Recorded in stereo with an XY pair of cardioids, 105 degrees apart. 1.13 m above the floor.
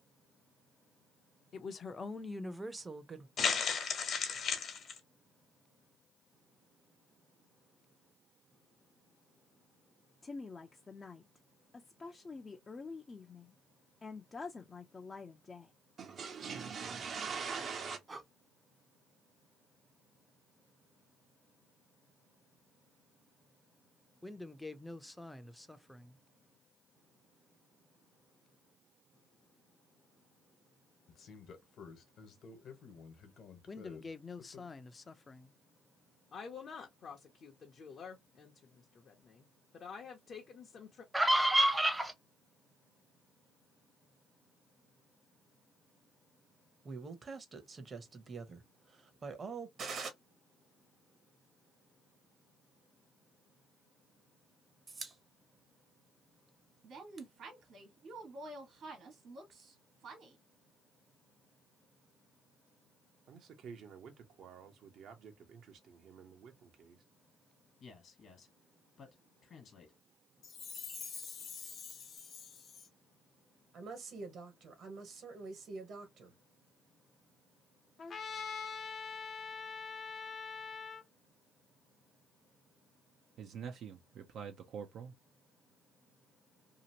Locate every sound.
1.5 s a woman speaking: 55° left, 0.7 m; by 3.3 s 40° right, 0.8 m
3.4 s crumpling: 55° left, 1.1 m
10.2 s a woman speaking: 30° left, 0.5 m
16.0 s a toilet flushing: 50° right, 0.6 m
18.1 s breathing: 25° right, 0.6 m
24.2 s a man speaking: 5° left, 0.6 m
31.1 s a man speaking: 65° left, 1.2 m
33.7 s a man speaking: 30° left, 0.5 m
36.3 s a woman speaking: 50° left, 0.7 m
41.1 s a scream: 5° right, 0.7 m
46.9 s a woman speaking: 35° right, 0.8 m
49.8 s a gunshot: 50° right, 1.0 m
54.9 s a pop: 30° right, 0.8 m
56.8 s a woman speaking: 60° right, 1.4 m
63.3 s a man speaking: 70° right, 0.8 m
67.8 s a man speaking: 55° left, 1.3 m
70.4 s a chime: 55° left, 1.4 m
73.7 s a woman speaking: 65° right, 1.3 m
78.0 s a trumpet: 40° left, 0.6 m
83.4 s a man speaking: 70° right, 0.5 m